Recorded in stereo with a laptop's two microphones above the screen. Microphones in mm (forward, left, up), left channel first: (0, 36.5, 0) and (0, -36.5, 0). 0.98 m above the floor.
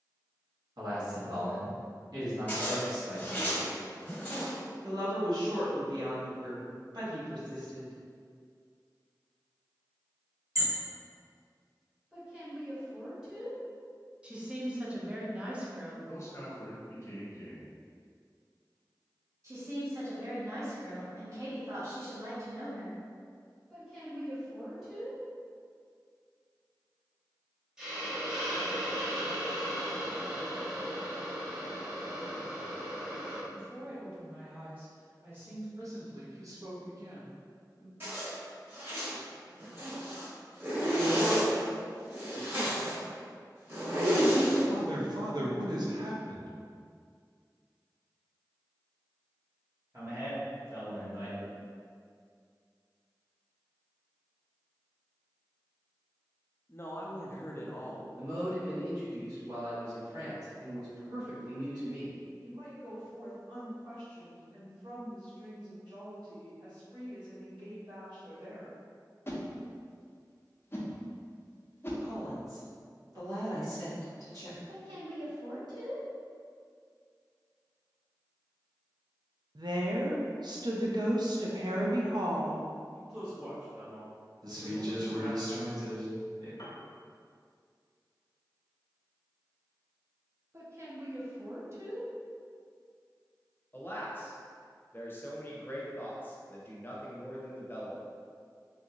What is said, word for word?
Alas and well then, it is not the darkest by day. The lover was short with the onlooker, but he persisted. But can we afford to? She seems such a very nice girl. Don't snap for it. Be Katie King. She seems such a very nice girl, and Katie thought she should like to know her. But can we afford to? Before I opened my eyes, I seemed presently he spoke again. Father, father, what has happened? Come ahead, tell uninvited. No, I weren't hurt at all. The mode had been introduced while I was entranced and was perfectly new to me. He might go forth unquestioned and thrum the strings of jollity as free as any gay bachelor there. Collins, the lad I sent to check. But can we afford to? There stood the ghost of Harrowby Hall. Keep close watch, Dunhall. The speeches were disjointed. It... But can we afford to? Alas! There are so many great thoughts that do nothing more than develop.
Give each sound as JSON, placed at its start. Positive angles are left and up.
{"t": 0.8, "sound": "a man speaking", "side_deg": -65, "distance_m": 1.5}
{"t": 2.5, "sound": "a zipper", "side_deg": 20, "distance_m": 0.8}
{"t": 4.8, "sound": "a woman speaking", "side_deg": -80, "distance_m": 1.2}
{"t": 10.6, "sound": "hammering", "side_deg": -50, "distance_m": 1.1}
{"t": 12.1, "sound": "a woman speaking", "side_deg": -10, "distance_m": 0.9}
{"t": 14.2, "sound": "a woman speaking", "side_deg": -15, "distance_m": 0.6}
{"t": 16.1, "sound": "a man speaking", "side_deg": 40, "distance_m": 1.1}
{"t": 19.4, "sound": "a woman speaking", "side_deg": -45, "distance_m": 0.8}
{"t": 23.7, "sound": "a woman speaking", "side_deg": -10, "distance_m": 1.2}
{"t": 27.8, "sound": "a hiss", "side_deg": -10, "distance_m": 0.9}
{"t": 33.5, "sound": "a woman speaking", "side_deg": -25, "distance_m": 1.4}
{"t": 35.8, "sound": "a woman speaking", "side_deg": -50, "distance_m": 1.2}
{"t": 38.0, "sound": "a zipper", "side_deg": -30, "distance_m": 1.7}
{"t": 44.7, "sound": "a man speaking", "side_deg": -75, "distance_m": 0.7}
{"t": 49.9, "sound": "a man speaking", "side_deg": -45, "distance_m": 1.2}
{"t": 56.7, "sound": "a man speaking", "side_deg": 35, "distance_m": 0.6}
{"t": 58.2, "sound": "a man speaking", "side_deg": -55, "distance_m": 1.6}
{"t": 62.4, "sound": "a woman speaking", "side_deg": -80, "distance_m": 1.4}
{"t": 69.3, "sound": "a whoosh", "side_deg": 35, "distance_m": 0.6}
{"t": 72.0, "sound": "a woman speaking", "side_deg": -55, "distance_m": 1.7}
{"t": 74.7, "sound": "a woman speaking", "side_deg": -80, "distance_m": 1.4}
{"t": 79.5, "sound": "a woman speaking", "side_deg": -75, "distance_m": 0.6}
{"t": 82.9, "sound": "a man speaking", "side_deg": -20, "distance_m": 1.6}
{"t": 84.4, "sound": "a man speaking", "side_deg": -65, "distance_m": 1.2}
{"t": 86.6, "sound": "a piano", "side_deg": 60, "distance_m": 0.7}
{"t": 90.5, "sound": "a woman speaking", "side_deg": -40, "distance_m": 0.6}
{"t": 93.7, "sound": "a man speaking", "side_deg": 25, "distance_m": 0.5}